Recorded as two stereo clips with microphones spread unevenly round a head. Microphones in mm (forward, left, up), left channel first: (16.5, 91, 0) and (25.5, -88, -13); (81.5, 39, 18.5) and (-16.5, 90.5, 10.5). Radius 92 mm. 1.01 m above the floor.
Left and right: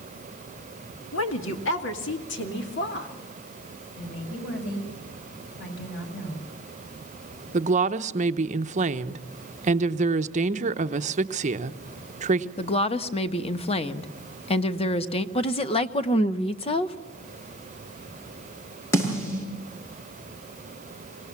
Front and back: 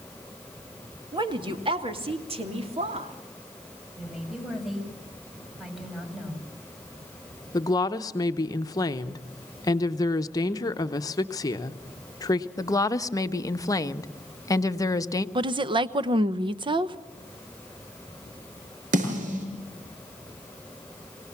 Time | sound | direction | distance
1.1 | a woman speaking | 110° left | 2 m
4.0 | a woman speaking | 65° left | 6 m
7.5 | a woman speaking | 80° right | 0.8 m
12.6 | a woman speaking | 35° left | 1.0 m
15.3 | a woman speaking | 150° left | 0.8 m
18.9 | a snare drum | 170° left | 7 m